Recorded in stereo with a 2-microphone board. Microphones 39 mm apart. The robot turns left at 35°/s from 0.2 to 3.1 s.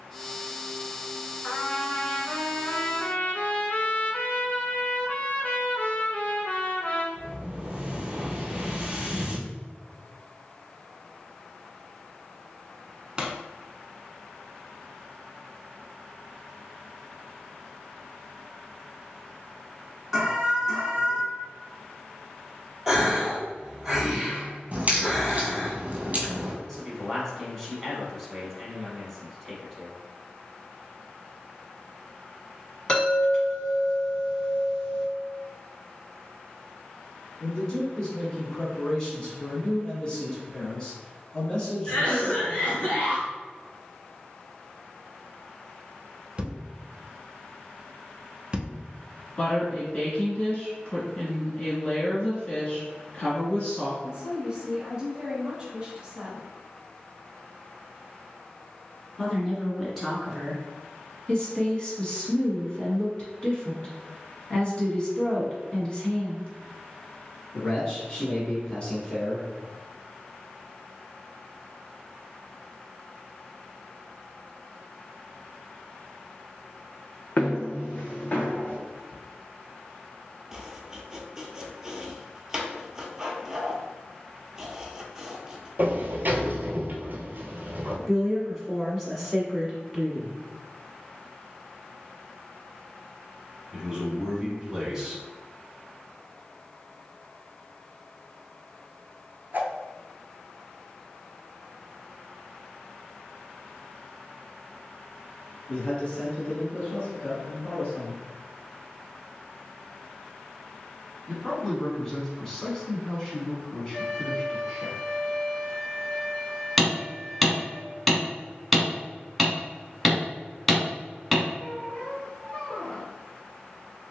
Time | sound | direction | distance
1.4 | a trumpet | 130° left | 0.6 m
7.2 | an explosion | 25° right (ahead or behind) | 0.8 m
13.2 | a pop | 25° right (ahead or behind) | 0.7 m
20.1 | an alarm | 5° right (ahead or behind) | 1.2 m
22.9 | a gasp | 10° right (ahead or behind) | 1.3 m
24.7 | a crack | 40° right (ahead or behind) | 1.1 m
26.7 | a man speaking | 5° left (ahead or behind) | 1.0 m
32.9 | a chime | 20° left (ahead or behind) | 1.3 m
37.4 | a man speaking | 20° left (ahead or behind) | 1.4 m
41.9 | a cough | 35° left (ahead or behind) | 1.6 m
46.4 | a thud | 30° right (ahead or behind) | 0.5 m
49.4 | a woman speaking | 30° left (ahead or behind) | 1.7 m
54.0 | a woman speaking | 25° right (ahead or behind) | 1.2 m
59.2 | a woman speaking | 5° left (ahead or behind) | 1.6 m
61.3 | a woman speaking | 25° left (ahead or behind) | 1.1 m
67.5 | a man speaking | 25° left (ahead or behind) | 1.6 m
77.4 | footsteps | 50° left (ahead or behind) | 0.9 m
78.9 | whispering | 5° left (ahead or behind) | 1.0 m
80.5 | chopping | 15° right (ahead or behind) | 0.7 m
85.8 | a sliding door | 55° right (ahead or behind) | 0.7 m
88.1 | a woman speaking | 5° right (ahead or behind) | 1.1 m
93.7 | a man speaking | 20° right (ahead or behind) | 1.5 m
99.5 | a whoosh | 50° right (ahead or behind) | 0.5 m
105.7 | a man speaking | 30° left (ahead or behind) | 1.8 m
111.3 | a man speaking | 15° left (ahead or behind) | 1.1 m
113.9 | a flute | 10° left (ahead or behind) | 1.5 m
116.8 | hammering | 5° left (ahead or behind) | 1.3 m
121.6 | a squeak | 30° left (ahead or behind) | 0.8 m